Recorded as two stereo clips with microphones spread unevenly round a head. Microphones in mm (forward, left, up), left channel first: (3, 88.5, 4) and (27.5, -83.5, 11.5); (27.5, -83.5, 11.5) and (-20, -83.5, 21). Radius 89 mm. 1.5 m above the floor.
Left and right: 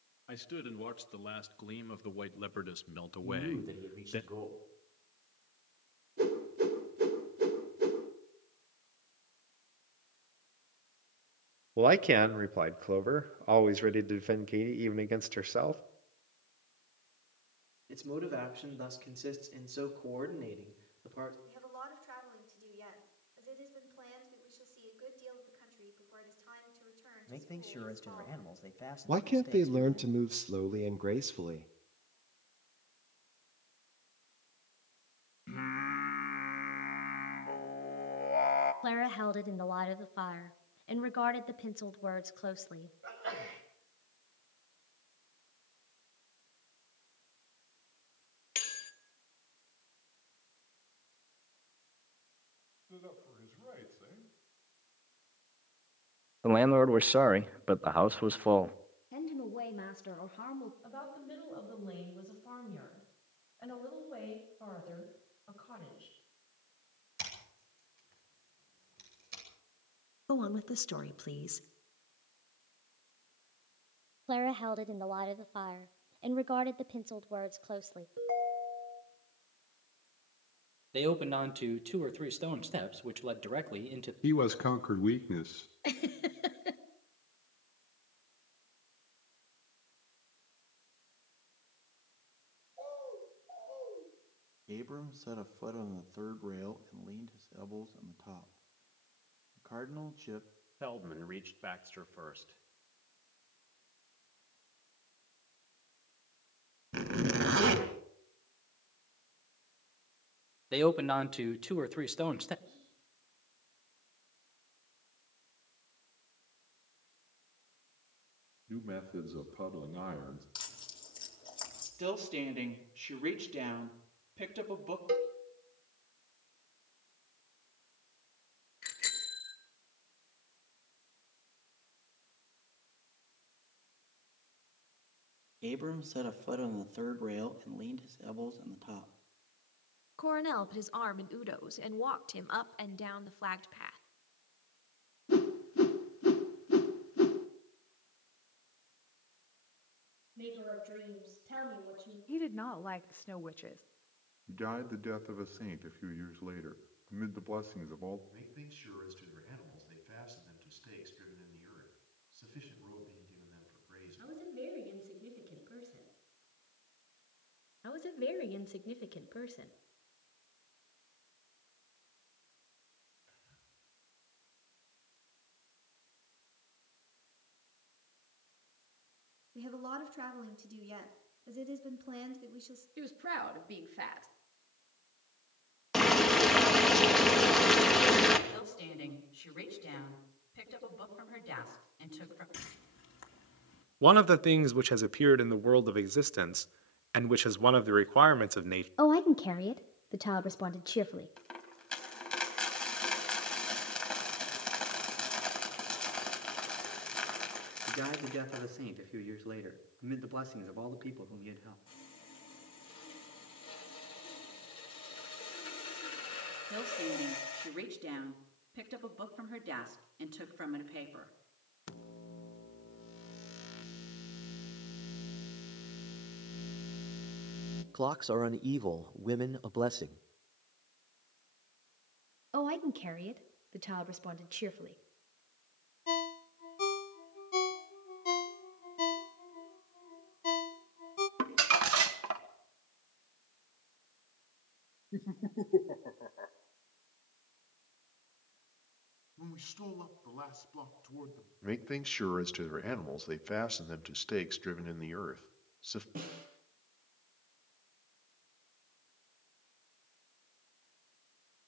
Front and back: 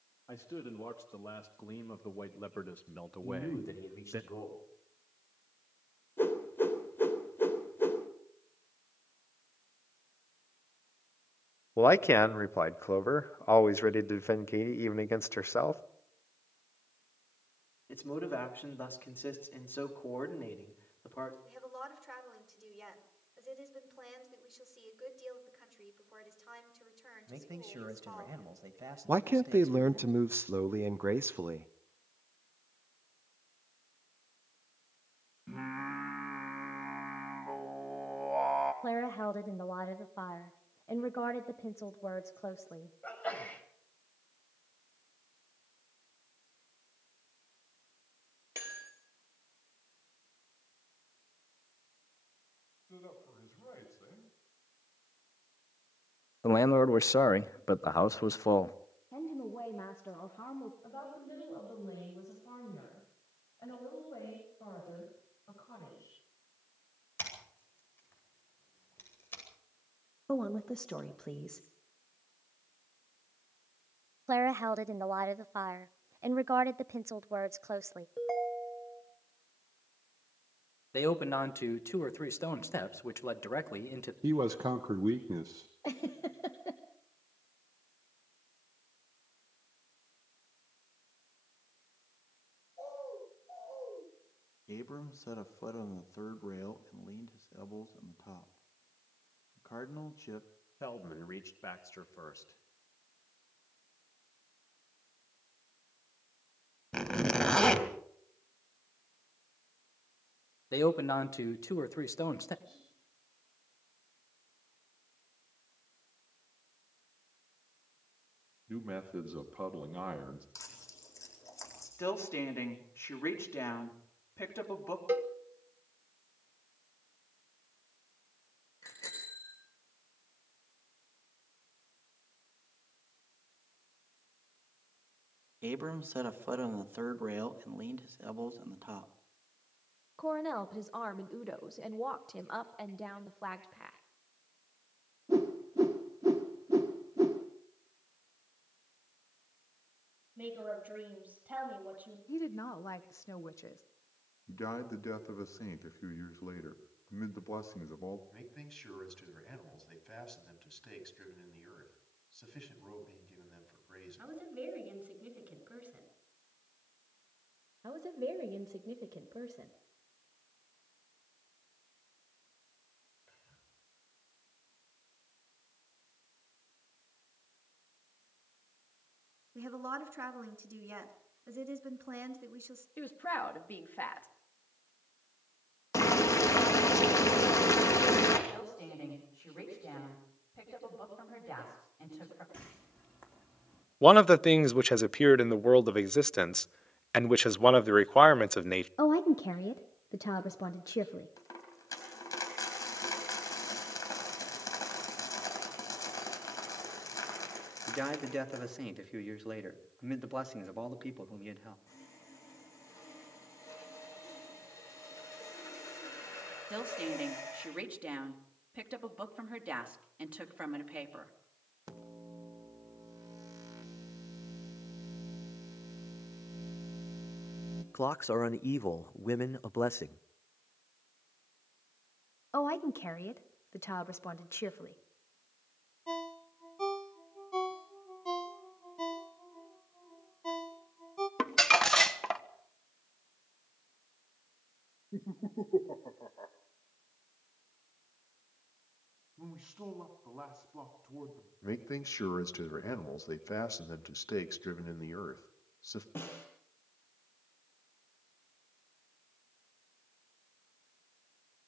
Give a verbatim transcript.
I stood and watched the last gleam of the white leopardess melt away. He knew that he had reached the goal. Well, I can, replied Clover, always ready to defend Katie even against herself. Its mode of action thus consists in so coordinating the parts. We have a lot of traveling to do yet, as it has been planned that we shall see a good deal of the country before it is time to return to Make things sure as to their animals they fasten. Why can't they learn to move slowly and gracefully? Clara held it in the light of the fire and regarded the penciled words closely. Stood up for his rights, eh? The landlord was sorry, but the house was full. Send him away, master, or harm will... About the middle of the lane was a farmyard, and a little way farther, a cottage. Go on with the story, please. Clara held it in the light of the fire and regarded the penciled words closely. They opened onto two or three stone steps, which led directly into... He was conquered weakness. Abram set a foot on the third rail and leaned his elbows on the top. The Cardinal Chip Feldman reached Baxter first. They opened onto two or three stone steps. New methods of puddling iron. Still standing, she reached down, picked up a book. Abram set a foot on the third rail and leaned his elbows on the top. Coronel put his arm in Udo's and walked him up and down the flagged path. Maker of dreams, tell me what you... He did not like the snow witches. He died the death of a saint a few years later, amid the blessings of all... Make things sure as to their animals, they fasten them to stakes driven in the earth, sufficient rope being given them for grazing. I was a very insignificant person. I was a very insignificant person. We have a lot of traveling to do yet, as it has been planned that we shall... He was proud of being fat. Still standing, she reached down, picked up a book from her desk, and took from... One of the things which has appeared in the world of existence, and which is one of the requirements of nature... Oh, I can carry it, the child responded cheerfully. He died the death of a saint a few years later, amid the blessings of all the people whom he had helped. Still standing, she reached down, picked up a book from her desk, and took from it a paper. Clocks are an evil, women a blessing. Oh, I can carry it, the child responded cheerfully. When we stole up the last block toward them. Make things sure as to their animals, they fasten them to stakes driven in the earth. Suf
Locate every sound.
0.3 s a man speaking: 65° left, 2.5 m; by 4.2 s 160° left, 0.5 m
3.2 s a man speaking: 10° right, 5 m
6.2 s a whoosh: 45° right, 3.5 m
11.8 s a man speaking: 35° right, 0.9 m
17.9 s a man speaking: 45° right, 4.5 m
21.4 s a woman speaking: 95° right, 6.5 m
27.3 s a man speaking: 175° left, 1.6 m
29.1 s a man speaking: 135° right, 0.7 m
35.5 s singing: 100° left, 1.7 m
38.8 s a woman speaking: 75° left, 1.4 m
43.0 s a sneeze: 60° right, 6.5 m
48.5 s a bell: 105° left, 1.8 m
52.9 s a man speaking: 5° right, 7 m
56.4 s a man speaking: straight ahead, 0.5 m
59.1 s a woman speaking: 55° left, 1.9 m
60.8 s a woman speaking: 15° left, 9.5 m
67.2 s scissors: 45° right, 9 m
70.3 s a woman speaking: 90° left, 1.4 m
74.3 s a woman speaking: 150° right, 0.5 m
78.2 s a ringtone: 80° right, 4 m
80.9 s a man speaking: 25° right, 1.6 m
84.2 s a man speaking: 135° left, 0.9 m
85.8 s a giggle: 65° left, 0.9 m
92.8 s a bird: straight ahead, 8.5 m
94.7 s a man speaking: 10° right, 1.1 m
100.8 s a man speaking: 5° right, 2.0 m
106.9 s a zipper: 75° right, 3 m
110.7 s a man speaking: 5° left, 1.3 m
112.7 s whispering: 100° right, 7.5 m
118.7 s a man speaking: 120° right, 2 m
120.5 s tearing paper: 35° left, 4.5 m
122.0 s a woman speaking: 30° right, 4 m
125.1 s a cowbell: 130° right, 2.5 m
128.8 s a bicycle bell: 65° left, 4.5 m
135.6 s a man speaking: 135° right, 1.8 m
140.2 s a woman speaking: 90° left, 1.2 m
145.3 s a whoosh: 120° left, 1.4 m
150.4 s a woman speaking: 125° right, 9 m
152.3 s a woman speaking: 20° left, 1.1 m
154.5 s a man speaking: 5° right, 2 m
158.3 s a man speaking: 80° right, 9 m
164.2 s a woman speaking: 120° right, 9.5 m
167.8 s a woman speaking: 135° left, 1.5 m
173.3 s whispering: 65° right, 8 m
179.6 s a woman speaking: 145° right, 3 m
183.0 s a woman speaking: 45° right, 3.5 m
185.9 s boiling: 10° left, 3 m
188.5 s a woman speaking: 65° left, 6.5 m
192.5 s a whoosh: 80° left, 3 m
194.0 s a man speaking: 80° right, 0.6 m
199.0 s a woman speaking: 30° left, 0.8 m
201.4 s a dropped coin: 15° left, 4 m
207.9 s a man speaking: 100° right, 3 m
211.9 s sawing: 35° left, 7 m
216.7 s a woman speaking: 115° right, 4 m
221.9 s a microwave: 125° left, 1.6 m
227.9 s a man speaking: 15° right, 0.6 m
232.5 s a woman speaking: 35° right, 1.5 m
236.1 s a ringtone: 95° left, 0.6 m
241.4 s crumpling: 80° right, 1.7 m
245.1 s laughter: 50° left, 1.3 m
249.4 s a man speaking: 100° left, 3 m
251.6 s a man speaking: 10° left, 1.3 m
256.1 s a snare drum: 40° right, 8 m